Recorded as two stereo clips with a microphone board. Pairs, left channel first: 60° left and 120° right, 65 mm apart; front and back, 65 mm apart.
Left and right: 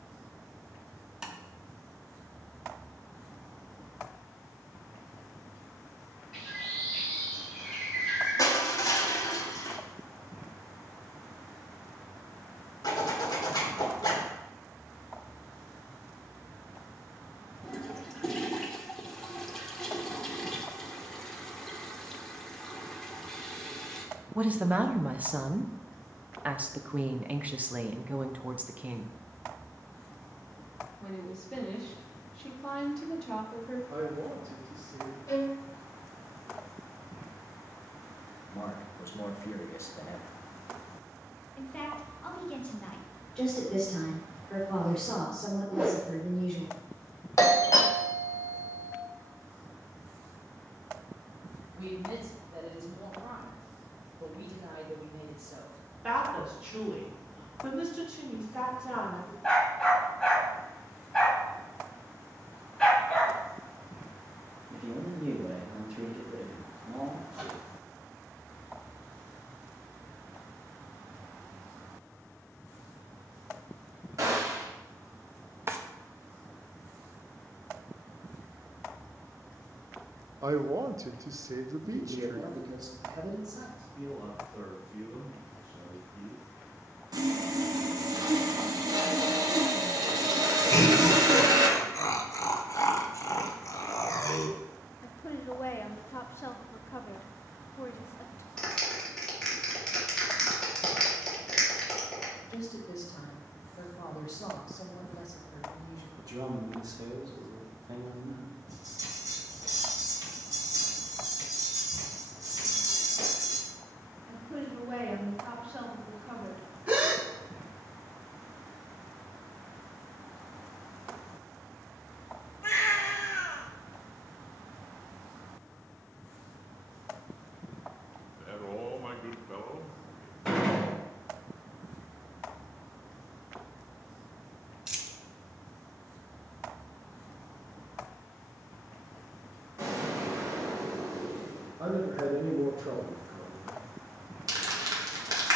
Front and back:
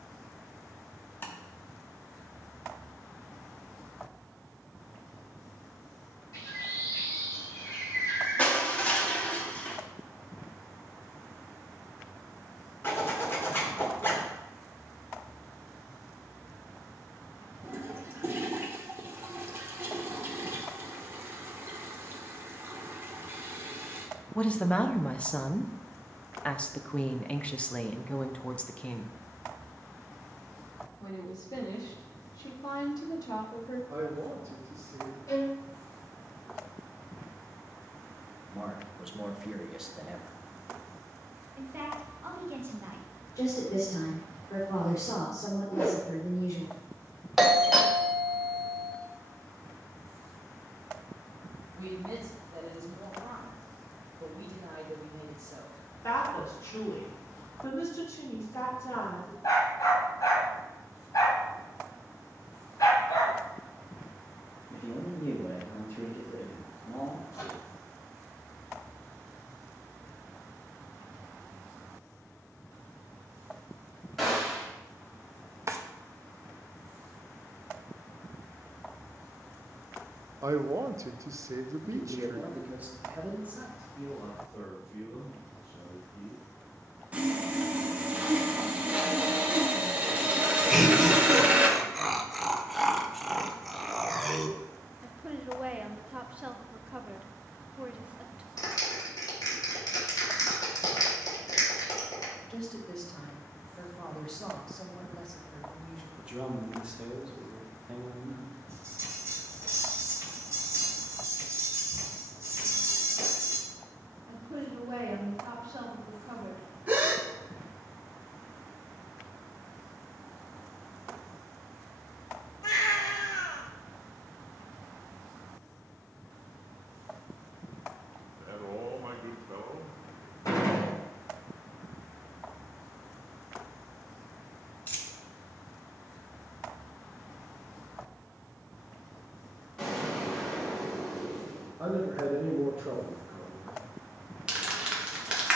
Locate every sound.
1.2 s tapping: 40° right, 0.9 m
6.3 s a bird: 30° right, 3 m
8.4 s crushing: 65° left, 1.1 m
12.8 s a zipper: 55° left, 1.4 m
17.6 s a toilet flushing: 140° left, 1.2 m
24.4 s a woman speaking: 65° right, 0.6 m
31.0 s a woman speaking: 20° right, 2 m
33.9 s a man speaking: 145° right, 2.0 m
35.3 s a violin: 30° left, 1.3 m
38.5 s a man speaking: 100° left, 1.1 m
41.6 s a woman speaking: 130° left, 1.3 m
43.4 s a woman speaking: 20° right, 2.5 m
45.7 s a whoosh: 55° right, 4 m
47.4 s a doorbell: 95° left, 1.0 m
51.7 s a man speaking: 145° right, 1.9 m
56.0 s a woman speaking: 45° right, 1.9 m
59.4 s a dog barking: 20° right, 2.5 m
64.7 s a man speaking: 50° right, 1.4 m
67.3 s a microwave: 40° right, 4 m
74.2 s a gunshot: 85° right, 2.5 m
75.7 s a drawer: 155° right, 0.7 m
80.4 s a man speaking: 145° right, 0.5 m
81.8 s a man speaking: 115° right, 1.2 m
83.8 s a man speaking: 45° right, 4 m
87.1 s sawing: 110° right, 0.9 m
90.7 s laughter: 90° left, 0.9 m
95.0 s a woman speaking: 110° left, 0.7 m
98.6 s a clap: 20° right, 2.5 m
102.5 s a woman speaking: 80° left, 1.8 m
106.2 s a man speaking: 105° right, 1.5 m
108.7 s a bell: 135° right, 2.5 m
114.3 s a woman speaking: 175° left, 1.8 m
116.9 s a gasp: 160° right, 1.1 m
122.6 s a baby crying: 10° left, 1.2 m
128.4 s a man speaking: 145° left, 0.7 m
130.4 s a gunshot: 25° right, 3 m
134.9 s a dropped coin: 45° right, 1.1 m
139.8 s an explosion: 80° right, 3 m
141.8 s a man speaking: 110° right, 1.5 m
144.5 s crumpling: 105° right, 1.7 m